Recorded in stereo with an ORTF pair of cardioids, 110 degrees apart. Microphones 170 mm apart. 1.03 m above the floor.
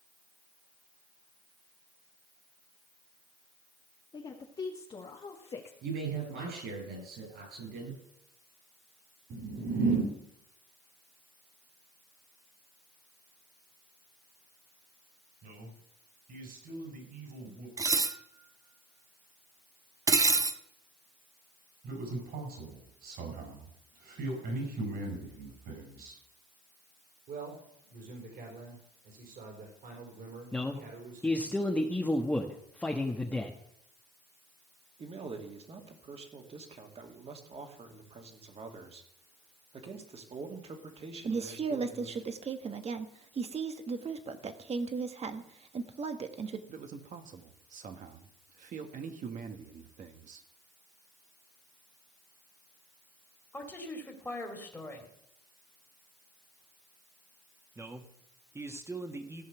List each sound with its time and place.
4.1 s a woman speaking: 30° left, 2 m; by 5.7 s 40° left, 1.4 m
5.8 s a man speaking: 70° right, 8.5 m
9.3 s a whoosh: 65° right, 6.5 m
15.4 s a man speaking: 60° right, 5.5 m
17.8 s dishes clattering: 20° right, 1.0 m
21.8 s a man speaking: 65° right, 6.5 m
27.3 s a man speaking: 55° right, 4.5 m
30.5 s a man speaking: 10° left, 1.2 m
35.0 s a man speaking: 40° right, 2.5 m
41.2 s a woman speaking: 40° right, 1.5 m
46.7 s a man speaking: 50° right, 1.7 m
53.5 s a woman speaking: 10° left, 2.5 m
57.8 s a man speaking: 15° right, 1.9 m